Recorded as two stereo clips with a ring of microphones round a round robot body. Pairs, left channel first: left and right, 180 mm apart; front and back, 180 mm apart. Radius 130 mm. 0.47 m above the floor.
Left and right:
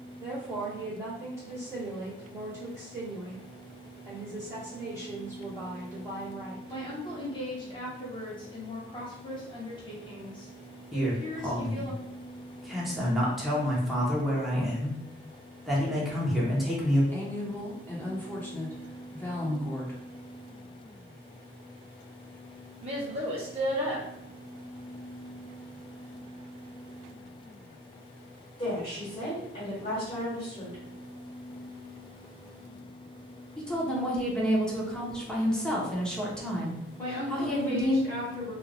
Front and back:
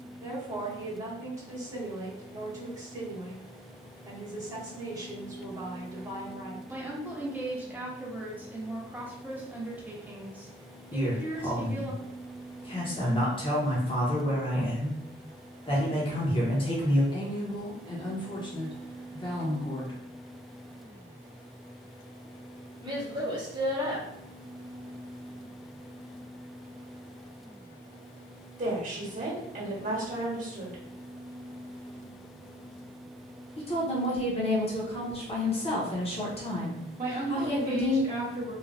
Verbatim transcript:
Therefore, he had nothing to dissimulate nor to extenuate, and his assassinations were by divine right. My uncle engaged afterwards in more prosperous undertakings. Here, call me. Canst thou not tell my father where I am, that he may come here and take me? Amiable and unfortunate Valancourt. Miss Lewis stood up. There, she said, and at last I understood. He told them what he had been able to accomplish by himself in a short time. My uncle how he had redeemed afterwards.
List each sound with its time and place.
0.2 s a woman speaking: 135° right, 1.3 m
6.7 s a woman speaking: 110° left, 0.8 m
10.9 s a man speaking: straight ahead, 0.8 m
17.1 s a woman speaking: 25° left, 0.9 m
22.8 s a woman speaking: 125° right, 0.8 m
28.6 s a woman speaking: 150° left, 1.3 m
33.6 s a woman speaking: 10° left, 0.7 m
37.0 s a woman speaking: 160° left, 1.3 m